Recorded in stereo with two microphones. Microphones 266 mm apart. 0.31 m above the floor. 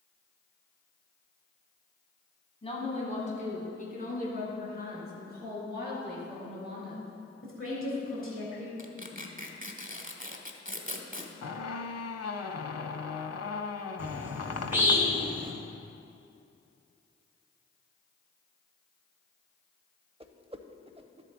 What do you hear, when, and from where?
2.6 s a woman speaking: 20° left (ahead or behind), 2 m; by 7.0 s 40° left (ahead or behind), 5 m
7.4 s a woman speaking: 55° left (ahead or behind), 4 m
8.8 s tearing paper: 30° right (ahead or behind), 0.9 m
11.4 s a squeak: 65° left (ahead or behind), 0.5 m
14.0 s a bird: 10° right (ahead or behind), 1.4 m
20.2 s a whoosh: 20° right (ahead or behind), 0.5 m